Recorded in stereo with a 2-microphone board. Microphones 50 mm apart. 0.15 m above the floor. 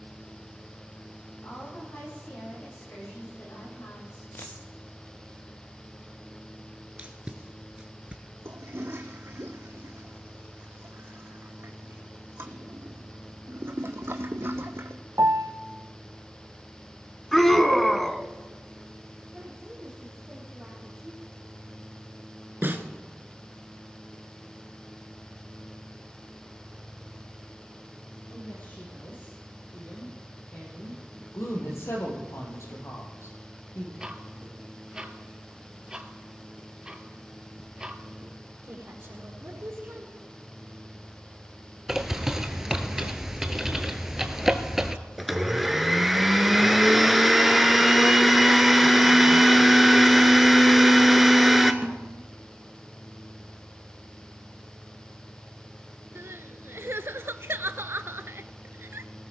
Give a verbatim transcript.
All the high Sierra excursions that I had. Bloom had settled upon Mister Hobbs. He We had settled with this time.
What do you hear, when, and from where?
1.4 s a woman speaking: 55° left (ahead or behind), 7.5 m
4.3 s a dropped coin: 45° left (ahead or behind), 2 m
7.0 s tape being pulled: 30° right (ahead or behind), 1.5 m
8.4 s a toilet flushing: 60° right (ahead or behind), 1.3 m
15.2 s a piano: 80° right, 1.0 m
17.3 s a scream: 5° left (ahead or behind), 1.1 m
19.3 s a woman speaking: 15° right (ahead or behind), 3.5 m
22.6 s a snare drum: 45° right (ahead or behind), 1.3 m
28.3 s a woman speaking: 45° left (ahead or behind), 4 m
31.3 s a woman speaking: 65° left (ahead or behind), 4 m
34.0 s ticking: 15° right (ahead or behind), 1.0 m
38.6 s a woman speaking: 45° right (ahead or behind), 5 m
41.9 s a bird: 10° right (ahead or behind), 0.9 m
45.2 s a blender: centre (ahead or behind), 0.9 m
51.8 s a snare drum: 10° right (ahead or behind), 1.8 m
56.1 s crying: 55° right (ahead or behind), 0.6 m